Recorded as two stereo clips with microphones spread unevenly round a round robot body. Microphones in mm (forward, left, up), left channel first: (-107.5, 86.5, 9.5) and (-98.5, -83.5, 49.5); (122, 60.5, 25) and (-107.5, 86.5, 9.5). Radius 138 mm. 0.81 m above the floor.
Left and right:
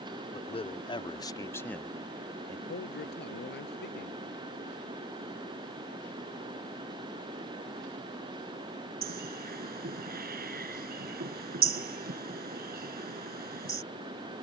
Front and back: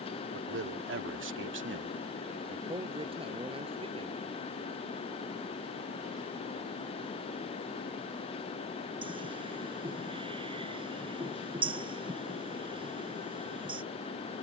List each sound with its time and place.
0.3 s a man speaking: 145° left; by 2.6 s 135° right
2.7 s a man speaking: 105° left
9.0 s a bird: 110° right